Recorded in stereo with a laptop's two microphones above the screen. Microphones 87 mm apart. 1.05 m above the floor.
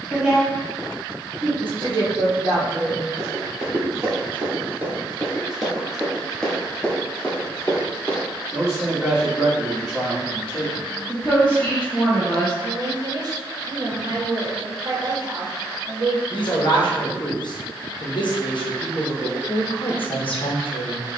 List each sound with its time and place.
0.1 s a woman speaking: 10° right (ahead or behind), 1.7 m
1.6 s a woman speaking: 65° right (ahead or behind), 0.7 m
3.2 s running footsteps: 30° right (ahead or behind), 1.9 m; by 8.2 s 20° left (ahead or behind), 2.5 m
8.5 s a man speaking: centre (ahead or behind), 1.9 m
11.1 s a woman speaking: 15° left (ahead or behind), 0.9 m
12.6 s a woman speaking: 45° right (ahead or behind), 0.9 m
16.3 s a man speaking: 60° left (ahead or behind), 0.8 m
19.5 s a woman speaking: 70° left (ahead or behind), 0.8 m